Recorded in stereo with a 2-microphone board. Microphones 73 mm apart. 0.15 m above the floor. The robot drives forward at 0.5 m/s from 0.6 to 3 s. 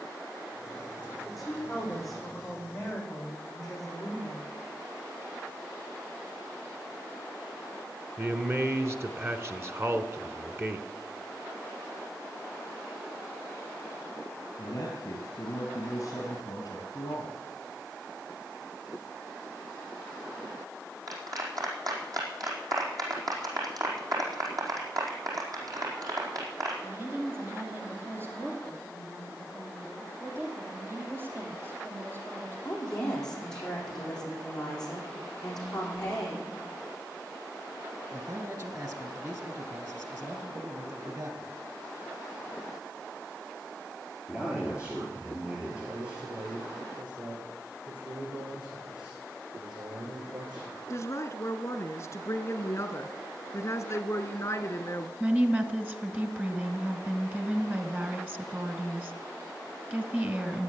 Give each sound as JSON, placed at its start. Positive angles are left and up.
{"t": 1.2, "sound": "a woman speaking", "side_deg": 0, "distance_m": 8.0}
{"t": 8.2, "sound": "a man speaking", "side_deg": -35, "distance_m": 1.2}
{"t": 14.6, "sound": "a man speaking", "side_deg": 45, "distance_m": 3.5}
{"t": 21.1, "sound": "a clap", "side_deg": -60, "distance_m": 4.0}
{"t": 26.8, "sound": "a woman speaking", "side_deg": -30, "distance_m": 4.5}
{"t": 32.6, "sound": "a woman speaking", "side_deg": 10, "distance_m": 8.0}
{"t": 38.1, "sound": "a man speaking", "side_deg": -50, "distance_m": 2.5}
{"t": 44.3, "sound": "a man speaking", "side_deg": -15, "distance_m": 4.0}
{"t": 45.7, "sound": "a man speaking", "side_deg": -75, "distance_m": 7.5}
{"t": 50.9, "sound": "a woman speaking", "side_deg": 40, "distance_m": 1.5}
{"t": 55.2, "sound": "a woman speaking", "side_deg": -25, "distance_m": 1.3}